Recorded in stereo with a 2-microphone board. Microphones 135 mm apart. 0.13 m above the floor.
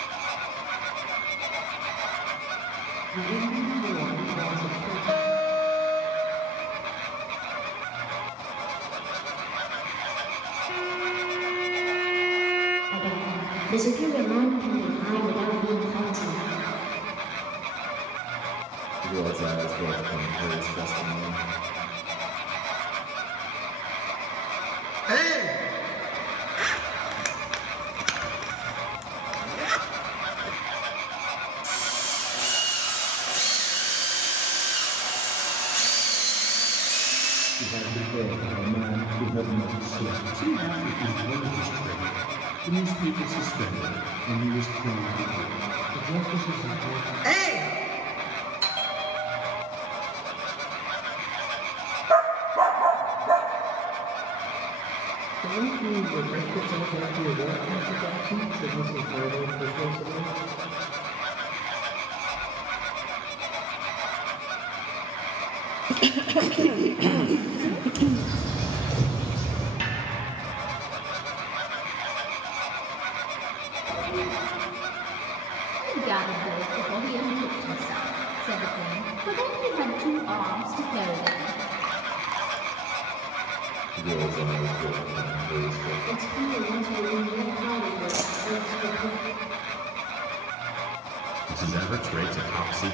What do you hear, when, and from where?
1.0 s a flute: 40° left (ahead or behind), 5 m
3.1 s a woman speaking: 20° left (ahead or behind), 3.5 m
5.1 s an alarm: 35° left (ahead or behind), 4 m
10.7 s a violin: 10° right (ahead or behind), 1.2 m
12.9 s a woman speaking: 10° left (ahead or behind), 3 m
19.0 s a man speaking: 20° right (ahead or behind), 1.7 m
25.1 s a shout: 10° left (ahead or behind), 1.2 m
26.6 s a zipper: 5° right (ahead or behind), 0.6 m
31.6 s a drill: 45° left (ahead or behind), 4 m
37.6 s a man speaking: 45° left (ahead or behind), 2.5 m
40.3 s a man speaking: 30° left (ahead or behind), 1.8 m
45.9 s a man speaking: 20° left (ahead or behind), 3 m
47.2 s a shout: 5° right (ahead or behind), 1.4 m
48.6 s a bell: 15° right (ahead or behind), 0.9 m
52.1 s a dog barking: 25° right (ahead or behind), 2.0 m
55.4 s a man speaking: 5° left (ahead or behind), 1.7 m
62.3 s a whoosh: 80° left, 4.5 m
65.9 s throat clearing: 45° right (ahead or behind), 0.5 m
68.0 s a bird: 40° left (ahead or behind), 3 m
69.8 s a snare drum: 65° left (ahead or behind), 3 m
73.9 s a toilet flushing: 45° left (ahead or behind), 3.5 m
75.8 s a woman speaking: 20° right (ahead or behind), 1.1 m
81.3 s a clink: 25° right (ahead or behind), 0.6 m
84.0 s a man speaking: 15° right (ahead or behind), 1.5 m
86.1 s a woman speaking: 5° right (ahead or behind), 3 m
88.1 s a dropped coin: 25° right (ahead or behind), 1.4 m
91.5 s a man speaking: 25° right (ahead or behind), 1.1 m